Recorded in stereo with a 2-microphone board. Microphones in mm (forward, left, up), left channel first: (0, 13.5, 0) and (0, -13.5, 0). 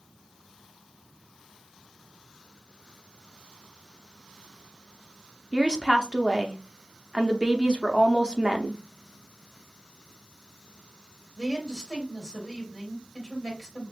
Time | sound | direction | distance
5.5 | a woman speaking | 30° right (ahead or behind) | 0.7 m
11.4 | a man speaking | 5° right (ahead or behind) | 3 m